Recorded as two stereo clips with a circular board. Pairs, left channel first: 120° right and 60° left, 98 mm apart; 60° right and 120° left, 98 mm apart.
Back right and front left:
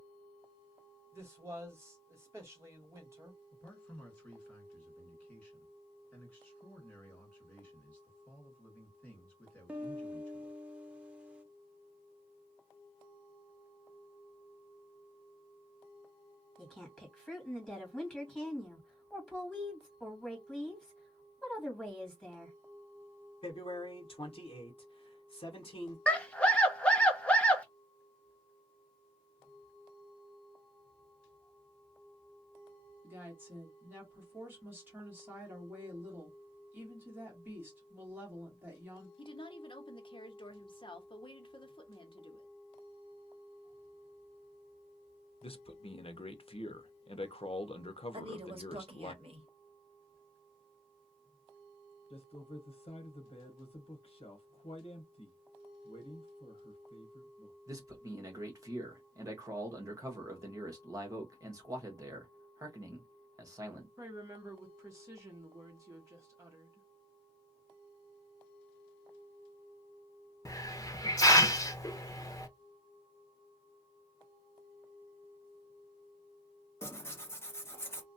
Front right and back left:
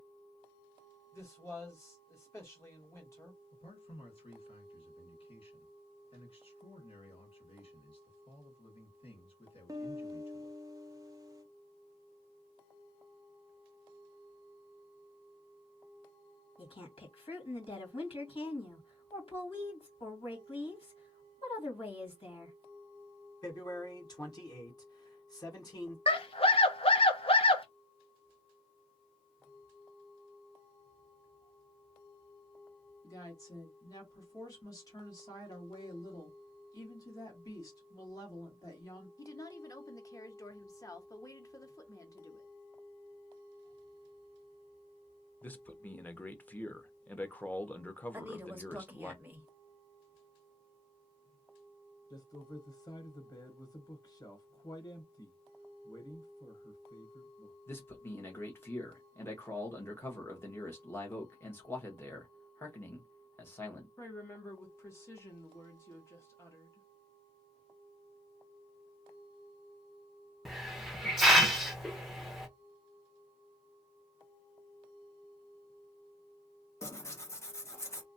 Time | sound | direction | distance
1.1 | a man speaking | straight ahead | 1.4 m
3.5 | a man speaking | 40° right | 1.8 m
9.7 | a piano | 130° left | 0.5 m
16.6 | a woman speaking | 35° right | 1.8 m
23.4 | a man speaking | 105° right | 0.8 m
26.1 | a scream | 40° right | 0.7 m
33.0 | a woman speaking | 10° right | 1.4 m
39.2 | a woman speaking | 110° right | 0.7 m
45.4 | a man speaking | 135° right | 0.5 m
48.1 | a woman speaking | 50° left | 0.8 m
52.1 | a man speaking | 110° right | 1.0 m
57.7 | a man speaking | 5° left | 1.1 m
64.0 | a woman speaking | straight ahead | 0.9 m
70.5 | a hiss | 150° right | 0.5 m
76.8 | tearing paper | 85° right | 0.6 m